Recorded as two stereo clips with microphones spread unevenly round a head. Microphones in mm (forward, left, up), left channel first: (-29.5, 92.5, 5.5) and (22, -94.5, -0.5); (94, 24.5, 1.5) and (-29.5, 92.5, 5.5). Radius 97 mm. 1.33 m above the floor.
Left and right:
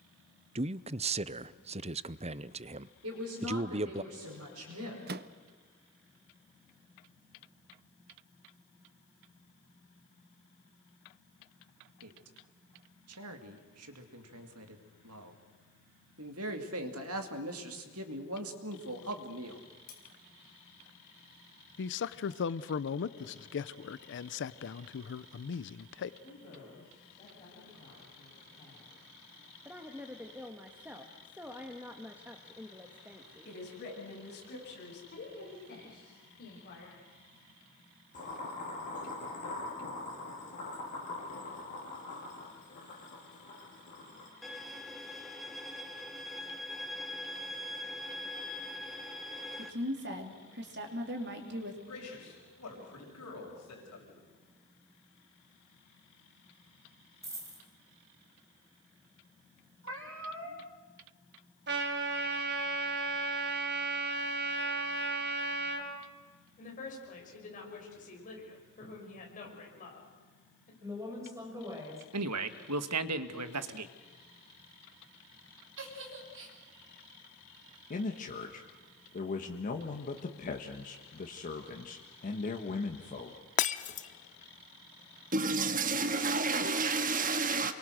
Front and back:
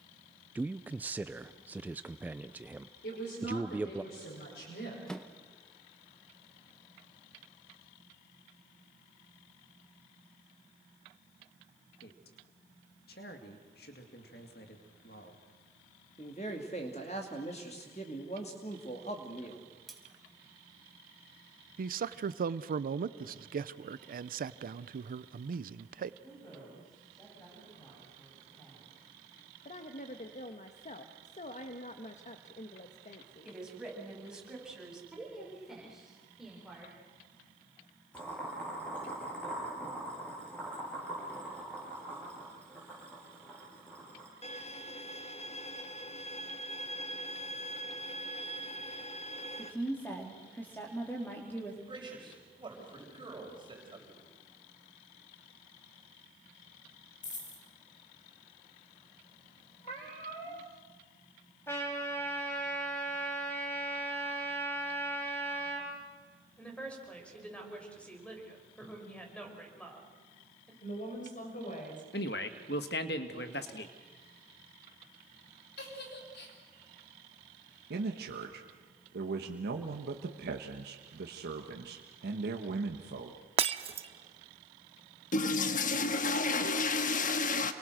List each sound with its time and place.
0.6 s a man speaking: 130° right, 0.5 m
3.0 s a woman speaking: 55° right, 6 m
5.1 s a microwave: 115° right, 0.7 m
12.0 s a man speaking: 65° right, 2.5 m
16.2 s a man speaking: 90° right, 2.5 m
19.9 s cutlery clinking: 60° left, 5 m
21.8 s a man speaking: 135° left, 0.7 m
26.2 s a woman speaking: 40° left, 10 m
29.6 s a woman speaking: 10° left, 1.3 m
33.5 s a woman speaking: 65° left, 8.5 m
35.1 s a woman speaking: 65° left, 5.5 m
38.1 s boiling: 55° left, 9.5 m
44.4 s a violin: 15° left, 1.7 m
49.6 s a woman speaking: 110° right, 3 m
51.9 s a man speaking: 95° left, 6 m
57.2 s a dropped coin: straight ahead, 4 m
59.8 s a cat meowing: 90° right, 4.5 m
61.7 s a trumpet: 105° right, 2.5 m
66.6 s a woman speaking: 55° left, 6.5 m
70.8 s a woman speaking: straight ahead, 6.5 m
72.1 s a man speaking: 65° right, 1.4 m
75.8 s a giggle: 45° right, 3.5 m
77.9 s a man speaking: 155° left, 1.5 m
83.6 s breaking glass: 135° left, 1.0 m
85.3 s a toilet flushing: 35° right, 1.0 m